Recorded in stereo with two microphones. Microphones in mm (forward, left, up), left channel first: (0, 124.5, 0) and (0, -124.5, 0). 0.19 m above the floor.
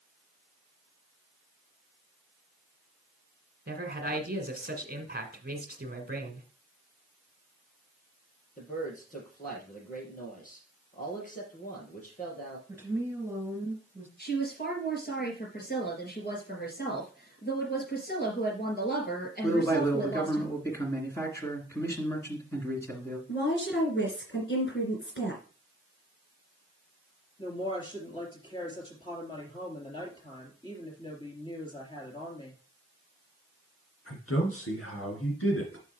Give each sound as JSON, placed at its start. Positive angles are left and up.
{"t": 3.7, "sound": "a man speaking", "side_deg": -40, "distance_m": 1.6}
{"t": 8.6, "sound": "a man speaking", "side_deg": 30, "distance_m": 4.0}
{"t": 12.7, "sound": "a woman speaking", "side_deg": -10, "distance_m": 2.0}
{"t": 14.2, "sound": "a woman speaking", "side_deg": 40, "distance_m": 3.5}
{"t": 19.4, "sound": "a man speaking", "side_deg": 10, "distance_m": 2.0}
{"t": 23.3, "sound": "a woman speaking", "side_deg": 45, "distance_m": 2.5}
{"t": 27.4, "sound": "a woman speaking", "side_deg": 20, "distance_m": 3.0}
{"t": 34.1, "sound": "a man speaking", "side_deg": 60, "distance_m": 2.5}